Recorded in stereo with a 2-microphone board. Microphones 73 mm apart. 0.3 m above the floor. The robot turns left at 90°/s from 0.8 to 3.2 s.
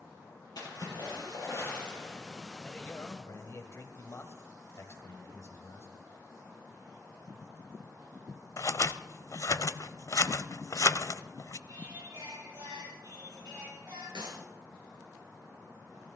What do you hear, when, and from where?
0.6 s a splash: 115° left, 6.5 m; by 2.2 s 15° right, 6.5 m
2.6 s a man speaking: 160° left, 1.7 m; by 5.9 s 105° left, 1.7 m
8.6 s scissors: 50° left (ahead or behind), 0.6 m
11.7 s singing: 55° right (ahead or behind), 10 m
14.2 s a clap: 80° right, 4 m